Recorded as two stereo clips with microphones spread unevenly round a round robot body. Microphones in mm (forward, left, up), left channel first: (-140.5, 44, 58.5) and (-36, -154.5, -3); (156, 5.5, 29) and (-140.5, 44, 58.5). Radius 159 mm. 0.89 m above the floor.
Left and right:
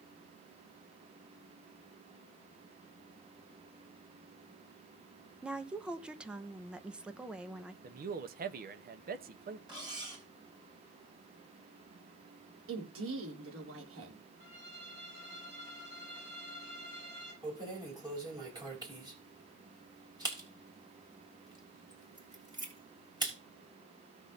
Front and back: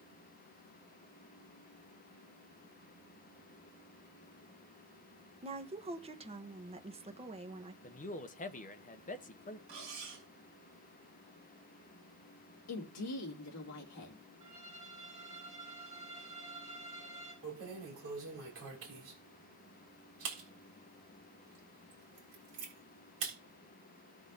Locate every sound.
5.4 s a woman speaking: 120° right, 0.9 m
7.8 s a man speaking: 60° right, 0.8 m
9.7 s cutlery clinking: 135° right, 4.5 m
12.7 s a woman speaking: 40° right, 2.5 m
14.4 s a violin: 115° right, 8 m
17.4 s keys jangling: 135° right, 3.5 m